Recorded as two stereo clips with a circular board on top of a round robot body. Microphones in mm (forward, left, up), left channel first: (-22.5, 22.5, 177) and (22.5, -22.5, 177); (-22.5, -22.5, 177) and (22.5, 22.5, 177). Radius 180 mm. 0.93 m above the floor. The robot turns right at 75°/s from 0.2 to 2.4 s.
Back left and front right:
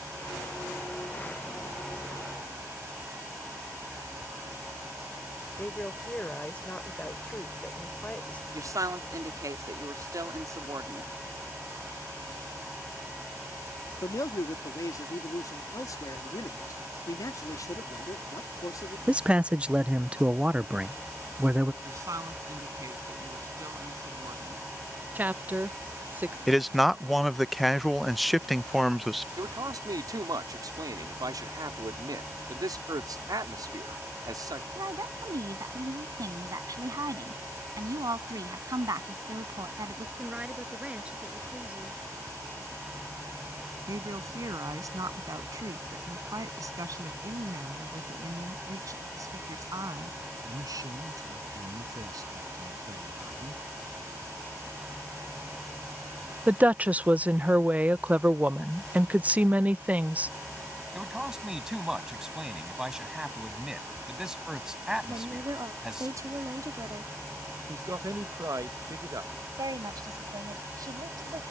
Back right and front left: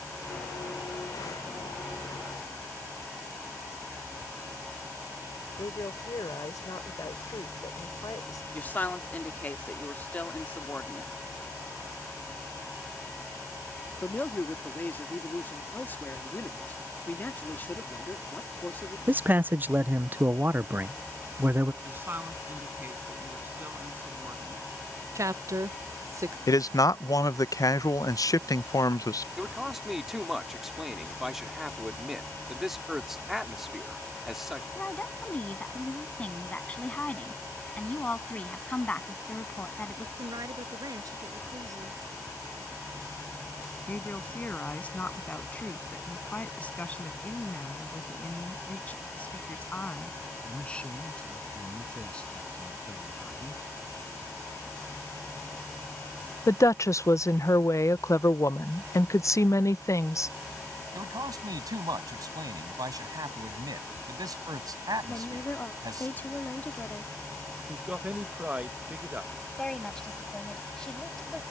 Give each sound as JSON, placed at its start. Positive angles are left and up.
{"t": 5.6, "sound": "a woman speaking", "azimuth_deg": -155}
{"t": 8.5, "sound": "a woman speaking", "azimuth_deg": -75}
{"t": 14.0, "sound": "a man speaking", "azimuth_deg": 165}
{"t": 19.1, "sound": "a man speaking", "azimuth_deg": 15}
{"t": 21.8, "sound": "a woman speaking", "azimuth_deg": -15}
{"t": 25.1, "sound": "a woman speaking", "azimuth_deg": 15}
{"t": 26.5, "sound": "a man speaking", "azimuth_deg": -135}
{"t": 29.4, "sound": "a man speaking", "azimuth_deg": -40}
{"t": 34.8, "sound": "a woman speaking", "azimuth_deg": -70}
{"t": 40.2, "sound": "a woman speaking", "azimuth_deg": 25}
{"t": 43.9, "sound": "a woman speaking", "azimuth_deg": -70}
{"t": 50.4, "sound": "a man speaking", "azimuth_deg": -65}
{"t": 56.5, "sound": "a woman speaking", "azimuth_deg": -110}
{"t": 60.9, "sound": "a man speaking", "azimuth_deg": 35}
{"t": 65.1, "sound": "a woman speaking", "azimuth_deg": -75}
{"t": 67.6, "sound": "a man speaking", "azimuth_deg": -25}
{"t": 69.6, "sound": "a woman speaking", "azimuth_deg": -55}